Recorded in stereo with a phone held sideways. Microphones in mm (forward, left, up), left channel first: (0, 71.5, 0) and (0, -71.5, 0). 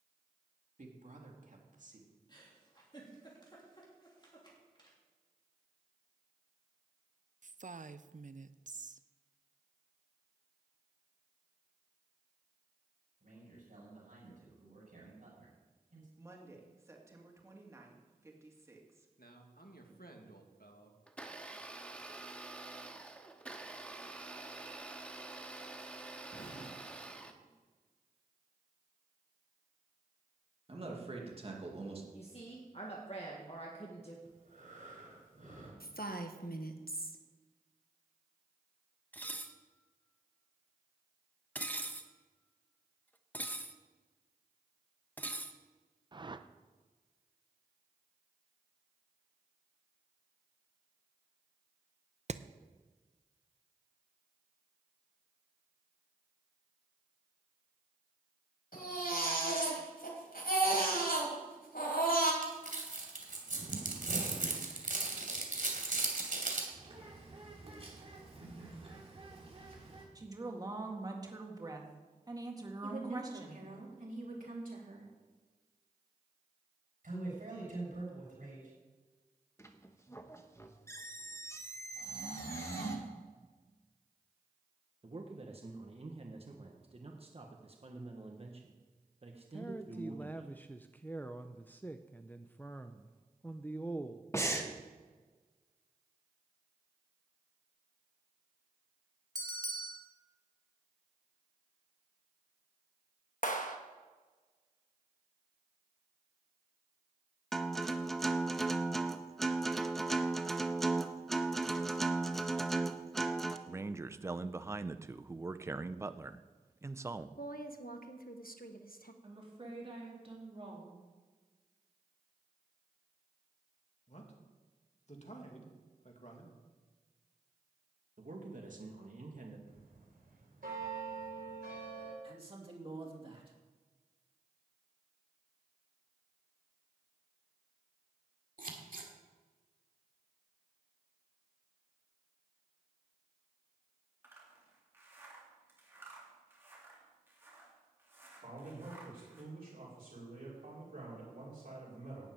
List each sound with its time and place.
0.8 s a woman speaking: 60° right (ahead or behind), 2.5 m
2.3 s a giggle: 30° left (ahead or behind), 3 m
7.4 s a woman speaking: 55° right (ahead or behind), 0.6 m
13.2 s a man speaking: 60° right (ahead or behind), 6.5 m
16.2 s a woman speaking: 20° right (ahead or behind), 2 m
19.2 s a man speaking: 80° left, 2.0 m
21.1 s a blender: 5° left (ahead or behind), 1.1 m
26.3 s an explosion: 75° left (ahead or behind), 3 m
30.7 s a man speaking: 40° right (ahead or behind), 2.5 m
32.1 s a woman speaking: 40° left (ahead or behind), 1.8 m
34.2 s breathing: 55° right (ahead or behind), 6.5 m
35.8 s a woman speaking: 80° left, 1.3 m
39.1 s dishes clattering: 10° left (ahead or behind), 0.8 m
46.1 s a whoosh: 30° right (ahead or behind), 0.5 m
52.3 s hammering: 50° right (ahead or behind), 0.5 m
58.7 s a baby crying: 80° left, 4 m
62.4 s crumpling: 65° right (ahead or behind), 2.5 m
66.7 s a bird: 40° right (ahead or behind), 3 m
70.2 s a woman speaking: 25° right (ahead or behind), 1.9 m
72.8 s a woman speaking: 65° right (ahead or behind), 3.5 m
77.0 s a man speaking: 65° right (ahead or behind), 7.5 m
79.6 s a squeak: 15° left (ahead or behind), 1.0 m
82.0 s snoring: 75° left (ahead or behind), 3.5 m
85.0 s a man speaking: 40° right (ahead or behind), 1.3 m
89.5 s a man speaking: 10° left (ahead or behind), 0.5 m
94.3 s breathing: 15° left (ahead or behind), 1.3 m
99.3 s a bell: 25° right (ahead or behind), 2 m
103.4 s a clap: 55° left (ahead or behind), 1.3 m
107.5 s a guitar: centre (ahead or behind), 0.7 m
113.7 s a man speaking: 20° right (ahead or behind), 0.6 m
117.4 s a woman speaking: 75° left (ahead or behind), 1.3 m
119.2 s a woman speaking: 40° right (ahead or behind), 3.5 m
124.1 s a man speaking: 45° left (ahead or behind), 2.5 m
128.2 s a man speaking: 60° right (ahead or behind), 2.5 m
129.7 s a bell: 70° right (ahead or behind), 2.5 m
132.2 s a man speaking: 35° right (ahead or behind), 2.5 m
138.6 s scissors: 65° right (ahead or behind), 2.0 m
144.2 s a zipper: 15° right (ahead or behind), 3 m
148.4 s a man speaking: 70° right (ahead or behind), 5 m